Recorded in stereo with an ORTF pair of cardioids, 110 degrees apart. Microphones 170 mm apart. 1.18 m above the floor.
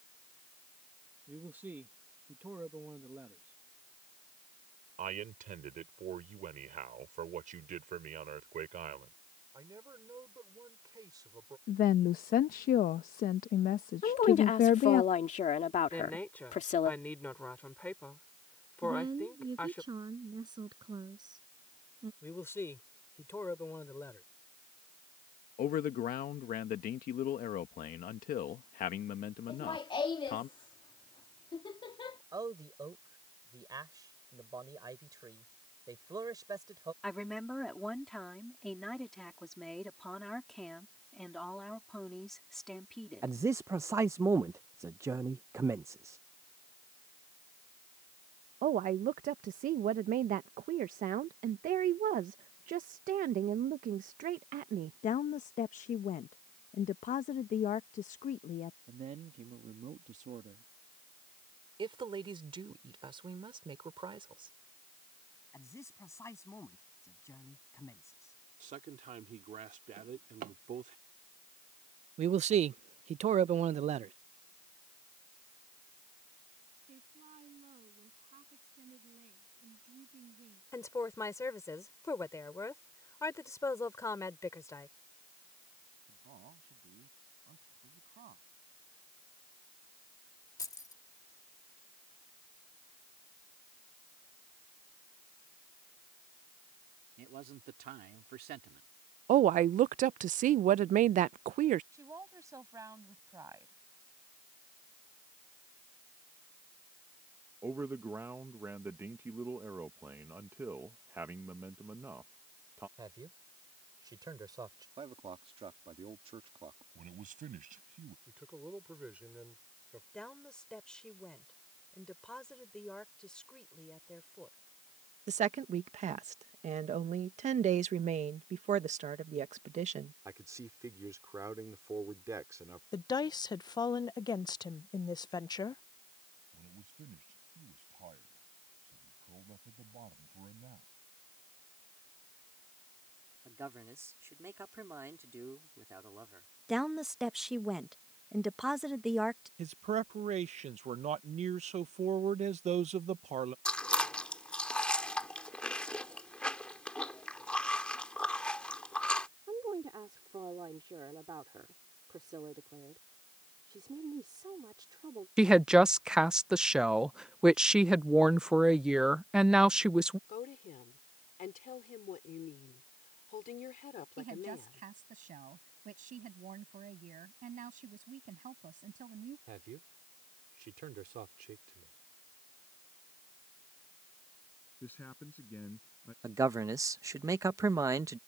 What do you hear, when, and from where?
1.3 s a man speaking: 10° right
5.0 s a man speaking: 55° right
9.5 s a man speaking: 25° right
11.7 s a woman speaking: 60° left
14.0 s a woman speaking: 45° left
15.9 s a woman speaking: 10° left
18.8 s a woman speaking: 25° right
22.2 s a man speaking: 15° left
25.6 s a man speaking: 60° left
29.5 s laughter: 30° left
32.3 s a man speaking: 25° right
37.0 s a woman speaking: straight ahead
43.2 s a man speaking: 15° right
48.6 s a woman speaking: 60° right
55.0 s a woman speaking: 50° left
58.9 s a man speaking: 50° right
61.8 s a woman speaking: 30° right
65.5 s a man speaking: 15° left
68.6 s a man speaking: 50° right
70.0 s a drawer: 60° right
72.2 s a man speaking: 45° right
76.9 s a woman speaking: 45° right
80.7 s a woman speaking: 20° left
86.1 s a man speaking: 60° right
90.6 s keys jangling: 20° left
97.2 s a man speaking: 70° right
99.3 s a woman speaking: 50° right
101.9 s a woman speaking: 20° right
107.6 s a man speaking: 15° right
113.0 s a man speaking: 25° right
115.0 s a man speaking: 35° right
117.0 s a man speaking: 55° right
118.3 s a man speaking: 10° right
120.1 s a woman speaking: 5° left
125.3 s a woman speaking: 50° right
130.2 s a man speaking: 20° right
132.9 s a woman speaking: 25° left
136.5 s a man speaking: 55° right
143.4 s a man speaking: 15° right
146.7 s a woman speaking: straight ahead
149.6 s a man speaking: 45° right
153.7 s chewing: 5° left
159.5 s a woman speaking: 25° right
165.4 s a woman speaking: 5° right
170.3 s a woman speaking: 55° left
174.2 s a woman speaking: 55° right
179.5 s a man speaking: 65° right
184.8 s a man speaking: 10° left
186.2 s a man speaking: 20° right